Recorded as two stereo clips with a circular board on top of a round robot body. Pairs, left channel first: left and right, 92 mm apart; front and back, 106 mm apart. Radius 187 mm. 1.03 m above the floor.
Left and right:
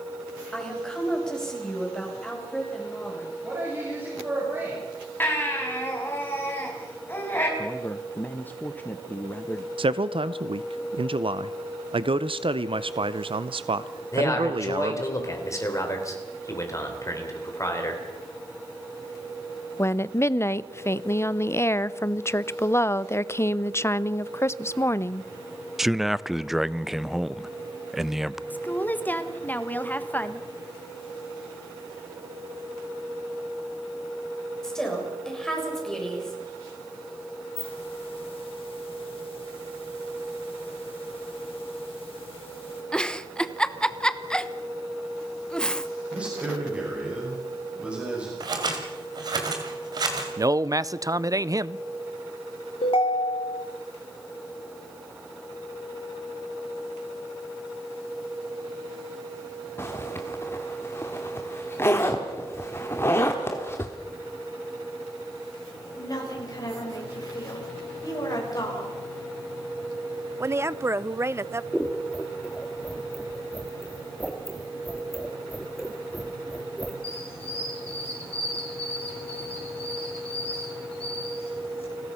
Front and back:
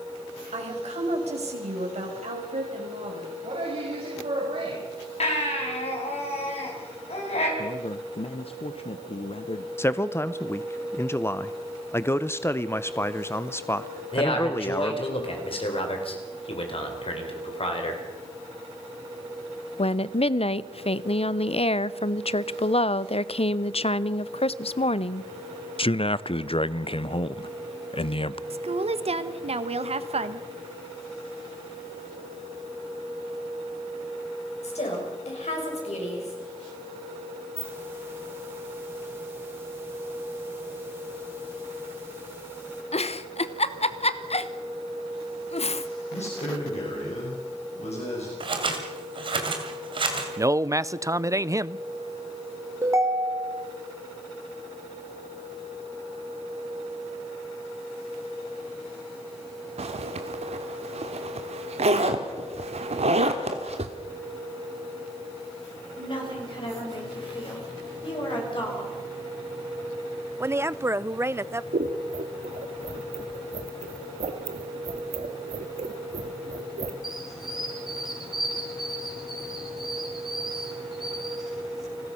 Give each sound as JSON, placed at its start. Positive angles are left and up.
{"t": 0.5, "sound": "a woman speaking", "azimuth_deg": 170, "distance_m": 5.5}
{"t": 3.4, "sound": "a woman speaking", "azimuth_deg": -155, "distance_m": 8.5}
{"t": 5.2, "sound": "a baby crying", "azimuth_deg": 20, "distance_m": 5.0}
{"t": 7.6, "sound": "a man speaking", "azimuth_deg": 20, "distance_m": 1.0}
{"t": 9.8, "sound": "a man speaking", "azimuth_deg": -70, "distance_m": 0.6}
{"t": 14.1, "sound": "a man speaking", "azimuth_deg": 35, "distance_m": 4.0}
{"t": 19.8, "sound": "a woman speaking", "azimuth_deg": 25, "distance_m": 0.5}
{"t": 25.8, "sound": "a man speaking", "azimuth_deg": -5, "distance_m": 0.7}
{"t": 28.5, "sound": "a woman speaking", "azimuth_deg": 160, "distance_m": 1.3}
{"t": 34.6, "sound": "a woman speaking", "azimuth_deg": 5, "distance_m": 7.0}
{"t": 37.5, "sound": "a hiss", "azimuth_deg": 110, "distance_m": 5.0}
{"t": 42.9, "sound": "a giggle", "azimuth_deg": 10, "distance_m": 1.0}
{"t": 46.1, "sound": "a man speaking", "azimuth_deg": -15, "distance_m": 5.5}
{"t": 48.4, "sound": "scissors", "azimuth_deg": -140, "distance_m": 1.9}
{"t": 50.4, "sound": "a man speaking", "azimuth_deg": -130, "distance_m": 0.7}
{"t": 52.8, "sound": "a ringtone", "azimuth_deg": 115, "distance_m": 1.8}
{"t": 59.8, "sound": "a zipper", "azimuth_deg": 155, "distance_m": 1.3}
{"t": 66.0, "sound": "a woman speaking", "azimuth_deg": 40, "distance_m": 5.5}
{"t": 70.4, "sound": "a woman speaking", "azimuth_deg": -130, "distance_m": 0.7}
{"t": 71.7, "sound": "scissors", "azimuth_deg": 180, "distance_m": 1.3}
{"t": 77.0, "sound": "a squeak", "azimuth_deg": 90, "distance_m": 5.0}